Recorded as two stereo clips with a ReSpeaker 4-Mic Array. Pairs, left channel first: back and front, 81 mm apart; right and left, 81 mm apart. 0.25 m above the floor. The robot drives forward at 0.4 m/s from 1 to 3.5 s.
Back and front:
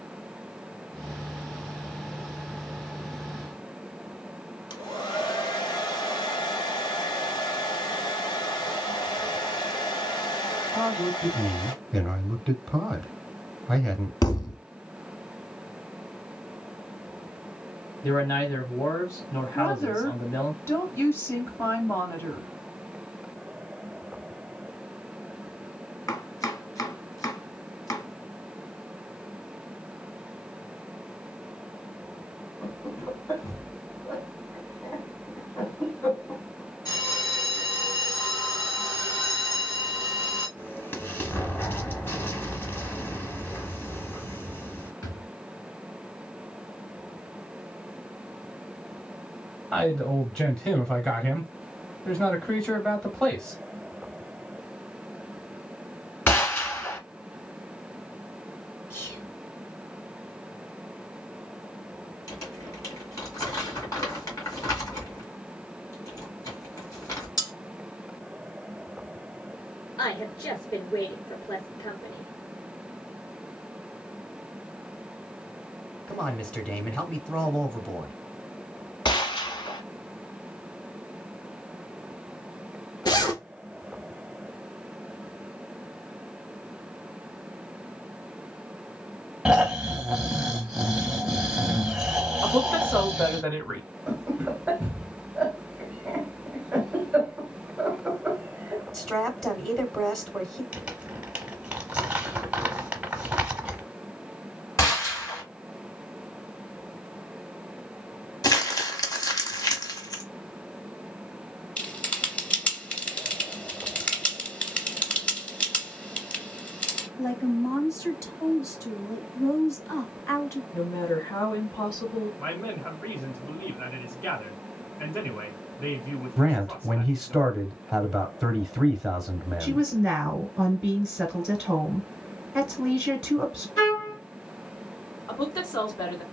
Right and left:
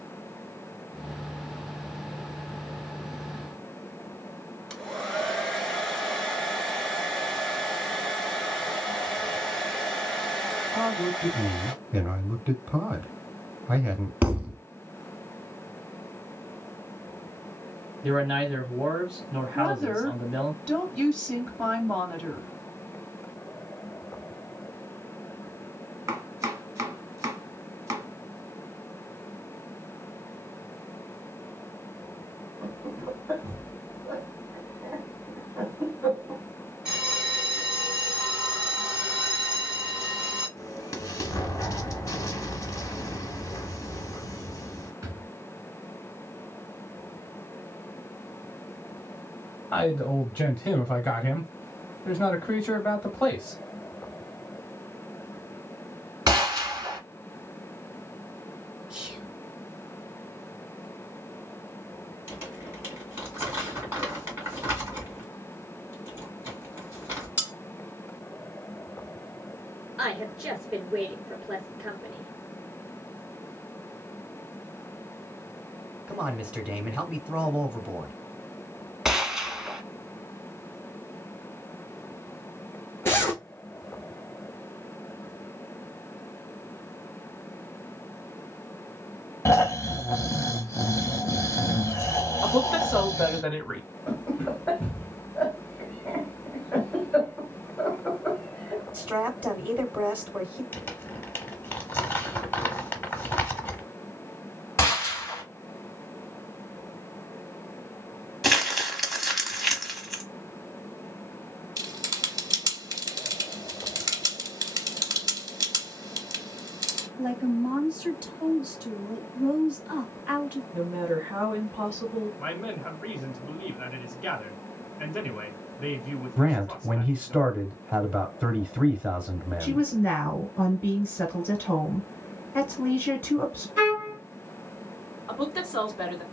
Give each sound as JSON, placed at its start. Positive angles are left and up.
{"t": 4.7, "sound": "a hair dryer", "azimuth_deg": -175, "distance_m": 1.0}
{"t": 10.7, "sound": "a man speaking", "azimuth_deg": 100, "distance_m": 0.9}
{"t": 14.2, "sound": "a thud", "azimuth_deg": 155, "distance_m": 0.6}
{"t": 18.0, "sound": "a man speaking", "azimuth_deg": 165, "distance_m": 1.1}
{"t": 19.6, "sound": "a woman speaking", "azimuth_deg": -160, "distance_m": 1.1}
{"t": 26.1, "sound": "chopping", "azimuth_deg": 140, "distance_m": 1.0}
{"t": 32.6, "sound": "laughter", "azimuth_deg": 135, "distance_m": 1.9}
{"t": 36.9, "sound": "a bell", "azimuth_deg": 165, "distance_m": 1.5}
{"t": 40.6, "sound": "an explosion", "azimuth_deg": -125, "distance_m": 0.8}
{"t": 45.0, "sound": "a drawer", "azimuth_deg": 145, "distance_m": 1.7}
{"t": 49.7, "sound": "a man speaking", "azimuth_deg": -110, "distance_m": 0.9}
{"t": 56.3, "sound": "a gunshot", "azimuth_deg": 115, "distance_m": 1.1}
{"t": 58.9, "sound": "whispering", "azimuth_deg": 155, "distance_m": 1.3}
{"t": 62.3, "sound": "crumpling", "azimuth_deg": 150, "distance_m": 2.0}
{"t": 67.4, "sound": "cutlery clinking", "azimuth_deg": 160, "distance_m": 1.5}
{"t": 70.0, "sound": "a woman speaking", "azimuth_deg": 180, "distance_m": 2.5}
{"t": 76.1, "sound": "a man speaking", "azimuth_deg": 125, "distance_m": 1.0}
{"t": 79.0, "sound": "a gunshot", "azimuth_deg": 175, "distance_m": 0.7}
{"t": 83.0, "sound": "a zipper", "azimuth_deg": -150, "distance_m": 1.2}
{"t": 89.5, "sound": "snoring", "azimuth_deg": -75, "distance_m": 0.7}
{"t": 92.4, "sound": "a woman speaking", "azimuth_deg": -145, "distance_m": 1.0}
{"t": 94.1, "sound": "laughter", "azimuth_deg": -50, "distance_m": 1.1}
{"t": 98.9, "sound": "a woman speaking", "azimuth_deg": 115, "distance_m": 1.1}
{"t": 100.7, "sound": "crumpling", "azimuth_deg": -55, "distance_m": 0.7}
{"t": 104.8, "sound": "a gunshot", "azimuth_deg": -140, "distance_m": 1.7}
{"t": 108.4, "sound": "crumpling", "azimuth_deg": -175, "distance_m": 0.9}
{"t": 111.8, "sound": "typing on a keyboard", "azimuth_deg": 110, "distance_m": 0.7}
{"t": 117.2, "sound": "a woman speaking", "azimuth_deg": 150, "distance_m": 1.5}
{"t": 120.7, "sound": "a woman speaking", "azimuth_deg": 145, "distance_m": 2.5}
{"t": 122.4, "sound": "a man speaking", "azimuth_deg": -150, "distance_m": 1.0}
{"t": 126.4, "sound": "a man speaking", "azimuth_deg": 75, "distance_m": 1.0}
{"t": 129.6, "sound": "a woman speaking", "azimuth_deg": -75, "distance_m": 1.4}
{"t": 133.8, "sound": "a trumpet", "azimuth_deg": 150, "distance_m": 2.0}
{"t": 135.3, "sound": "a woman speaking", "azimuth_deg": -170, "distance_m": 2.5}